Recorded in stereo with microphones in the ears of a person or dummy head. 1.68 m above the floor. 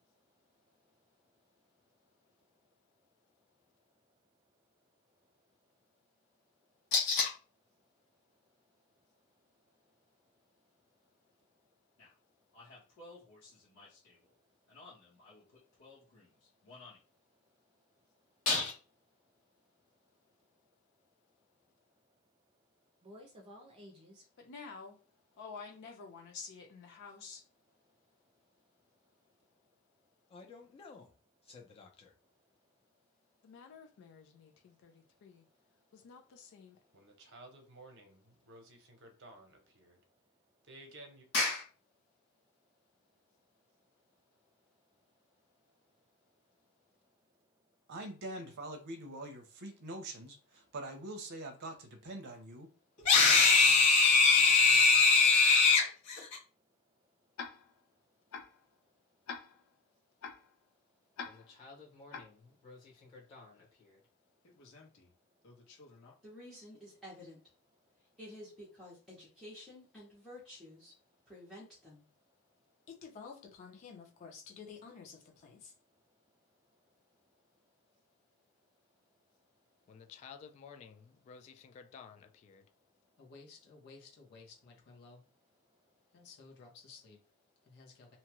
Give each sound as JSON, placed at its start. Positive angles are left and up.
{"t": 6.9, "sound": "tape being pulled", "side_deg": 55, "distance_m": 1.1}
{"t": 12.0, "sound": "a man speaking", "side_deg": 90, "distance_m": 1.2}
{"t": 18.5, "sound": "breaking glass", "side_deg": 40, "distance_m": 1.1}
{"t": 23.0, "sound": "a woman speaking", "side_deg": -25, "distance_m": 0.6}
{"t": 24.4, "sound": "a woman speaking", "side_deg": 70, "distance_m": 0.9}
{"t": 30.3, "sound": "a man speaking", "side_deg": 35, "distance_m": 0.6}
{"t": 33.4, "sound": "a woman speaking", "side_deg": 70, "distance_m": 0.5}
{"t": 36.9, "sound": "a man speaking", "side_deg": -70, "distance_m": 0.8}
{"t": 41.3, "sound": "a clap", "side_deg": 70, "distance_m": 2.0}
{"t": 47.9, "sound": "a man speaking", "side_deg": -65, "distance_m": 0.6}
{"t": 53.0, "sound": "a scream", "side_deg": 85, "distance_m": 2.0}
{"t": 57.4, "sound": "ticking", "side_deg": 85, "distance_m": 0.6}
{"t": 61.2, "sound": "a man speaking", "side_deg": 30, "distance_m": 1.2}
{"t": 64.4, "sound": "a man speaking", "side_deg": 70, "distance_m": 1.3}
{"t": 66.2, "sound": "a woman speaking", "side_deg": 0, "distance_m": 0.7}
{"t": 72.9, "sound": "a woman speaking", "side_deg": 45, "distance_m": 1.0}
{"t": 79.9, "sound": "a man speaking", "side_deg": 40, "distance_m": 0.5}
{"t": 83.2, "sound": "a man speaking", "side_deg": 60, "distance_m": 1.1}